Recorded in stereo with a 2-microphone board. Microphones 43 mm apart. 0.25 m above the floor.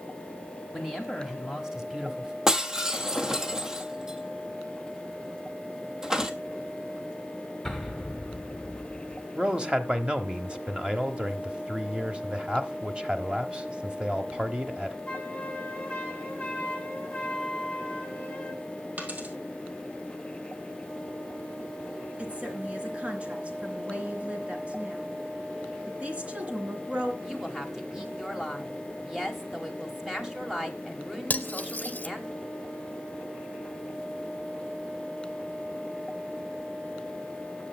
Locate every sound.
0.7 s a man speaking: 5° right (ahead or behind), 1.6 m; by 2.4 s 20° right (ahead or behind), 1.2 m
2.5 s breaking glass: 15° right (ahead or behind), 1.0 m
7.7 s an explosion: centre (ahead or behind), 1.8 m
9.3 s a man speaking: 20° right (ahead or behind), 1.0 m
15.1 s a flute: 20° left (ahead or behind), 4 m
19.0 s a dropped coin: 40° right (ahead or behind), 2.5 m
22.2 s a woman speaking: 30° right (ahead or behind), 3 m
27.2 s a woman speaking: 10° right (ahead or behind), 1.7 m
31.3 s cutlery clinking: 40° left (ahead or behind), 0.8 m